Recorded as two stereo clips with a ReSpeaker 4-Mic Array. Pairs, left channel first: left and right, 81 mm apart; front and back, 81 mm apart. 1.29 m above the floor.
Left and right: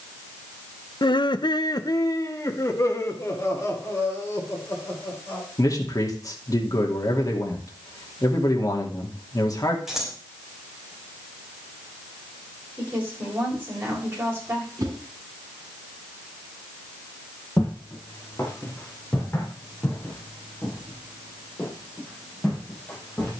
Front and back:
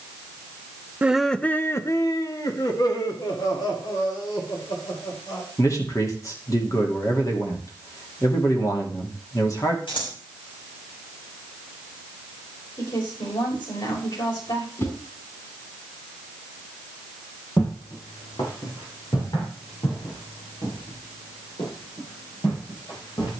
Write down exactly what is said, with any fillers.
Mission priests did good wherever they went. Everybody wanted them. And it was hard. He kissed me once and now he draws back.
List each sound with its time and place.
1.0 s laughter: 110° left, 0.6 m; by 5.4 s 30° left, 4.5 m
5.6 s a man speaking: 50° left, 2 m
9.9 s scissors: 5° right, 3.5 m
12.8 s a woman speaking: 30° right, 7 m
14.8 s a whoosh: 55° right, 4.5 m
17.6 s footsteps: 35° left, 2.5 m; by 23.3 s 15° left, 7.5 m